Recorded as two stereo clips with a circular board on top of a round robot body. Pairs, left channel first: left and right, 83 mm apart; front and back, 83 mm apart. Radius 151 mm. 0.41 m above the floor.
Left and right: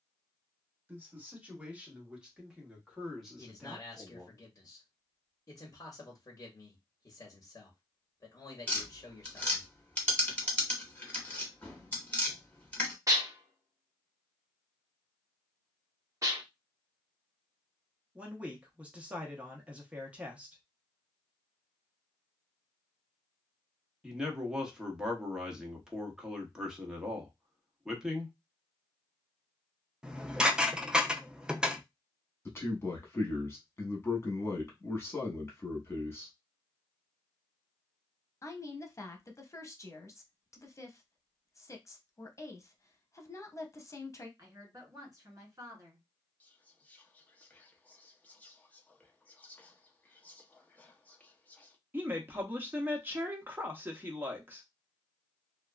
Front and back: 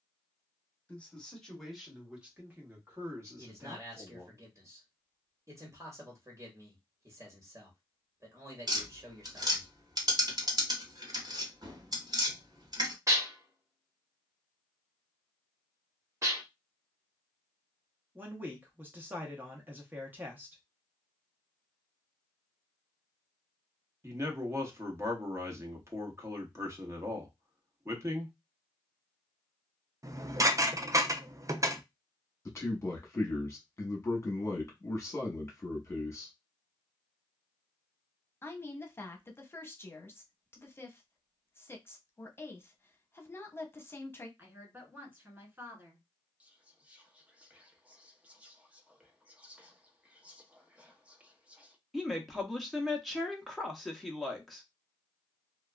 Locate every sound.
0.9 s a man speaking: 55° right, 1.5 m; by 4.4 s 170° left, 1.9 m
3.4 s a man speaking: 135° left, 1.3 m
8.7 s tapping: 155° left, 1.9 m
13.1 s dishes clattering: 135° right, 1.2 m
18.1 s a man speaking: 145° right, 0.9 m
24.0 s a man speaking: 170° right, 1.2 m
30.0 s dishes clattering: 165° right, 0.6 m
32.5 s a man speaking: 45° left, 1.1 m
38.4 s a woman speaking: 50° left, 1.0 m
44.4 s a woman speaking: 125° right, 1.8 m
46.4 s whispering: 130° left, 1.0 m
51.9 s a woman speaking: 95° right, 0.8 m